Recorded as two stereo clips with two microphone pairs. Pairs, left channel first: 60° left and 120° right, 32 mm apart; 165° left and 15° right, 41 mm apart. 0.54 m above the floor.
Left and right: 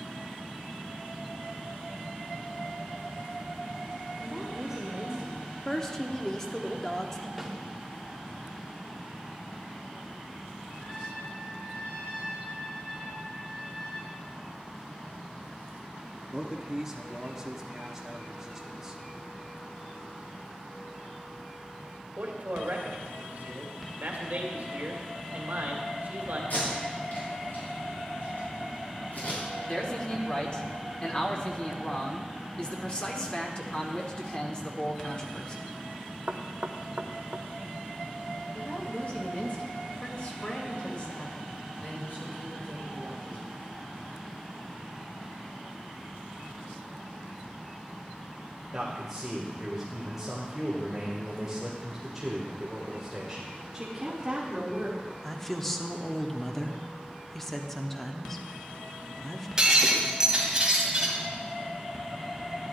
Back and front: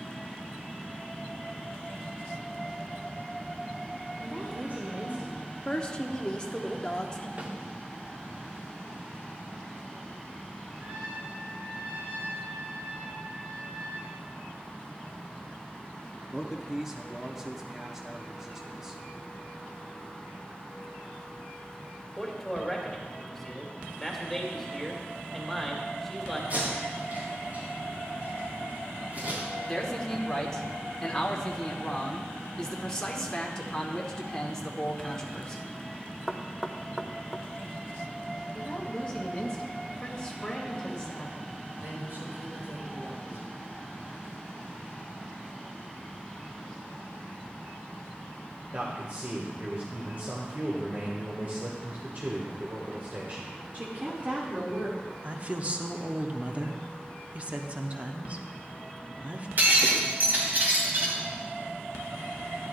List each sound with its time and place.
4.2 s a woman speaking: 25° right, 1.7 m; by 5.5 s 75° right, 1.9 m
5.7 s a woman speaking: 115° left, 0.7 m
7.4 s a snare drum: 20° right, 1.1 m
10.8 s a trumpet: 25° left, 2 m
16.3 s a man speaking: 70° right, 0.6 m
22.2 s a man speaking: 105° right, 1.9 m
26.5 s tape being pulled: 35° left, 4 m
29.7 s a man speaking: 100° left, 1.2 m
36.3 s knocking: 100° right, 0.6 m
38.5 s a woman speaking: 100° left, 2 m
41.8 s a man speaking: 30° left, 5 m
48.7 s a man speaking: 40° right, 1.3 m
53.7 s a woman speaking: 40° right, 1.5 m
55.2 s a woman speaking: 5° right, 0.8 m
59.6 s breaking glass: 50° right, 2.5 m